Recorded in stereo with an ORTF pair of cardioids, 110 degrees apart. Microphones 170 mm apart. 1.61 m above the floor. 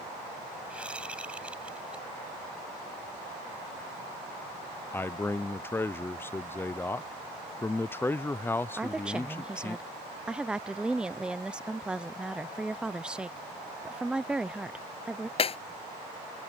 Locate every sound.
0.7 s a whoosh: 5° right
4.9 s a man speaking: 15° left
8.8 s a woman speaking: 5° right
15.4 s breaking glass: 40° left